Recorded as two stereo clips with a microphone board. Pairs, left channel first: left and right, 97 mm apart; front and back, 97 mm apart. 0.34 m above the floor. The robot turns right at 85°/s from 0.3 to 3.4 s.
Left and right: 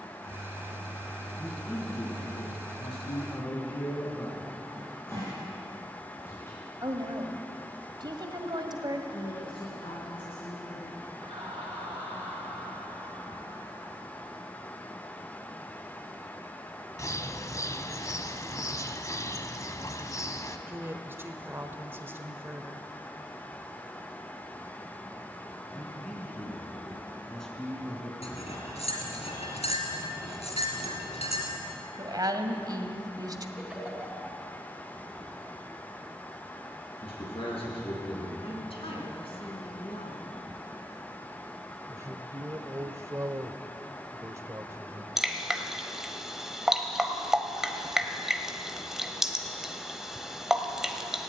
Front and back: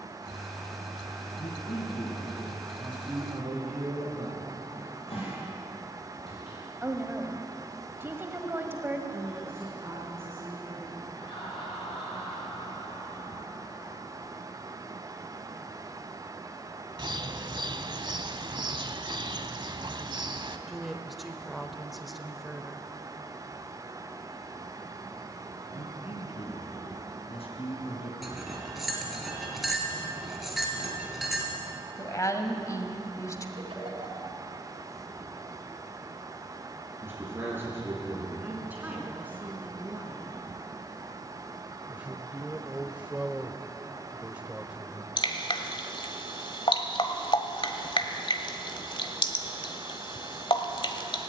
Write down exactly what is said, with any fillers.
Oh no. Do you think I'm going to burn emails just to have consistency every month? Juliet was too proud to insist any further. So Adam and Eve used to. I'm tired of seeing you alone. You're an old fellow, burst out Juliet.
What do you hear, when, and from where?
1.4 s a man speaking: 25° right, 7.5 m; by 4.4 s 145° left, 7.5 m
4.7 s a cupboard door: 25° left, 10 m
6.8 s a woman speaking: 115° right, 2.5 m
9.1 s a woman speaking: 115° left, 3 m
11.2 s laughter: 45° right, 5 m
17.0 s a bird: 145° left, 1.1 m
20.7 s a woman speaking: 90° right, 1.3 m
25.7 s a man speaking: 5° left, 4.5 m
28.2 s cutlery clinking: 90° left, 3.5 m
32.0 s a woman speaking: 50° right, 1.9 m
33.6 s a giggle: 170° right, 3.5 m
37.0 s a man speaking: 115° left, 7 m
38.4 s a woman speaking: 110° left, 4 m
41.9 s a man speaking: 115° right, 1.0 m
45.2 s dripping: 5° right, 1.3 m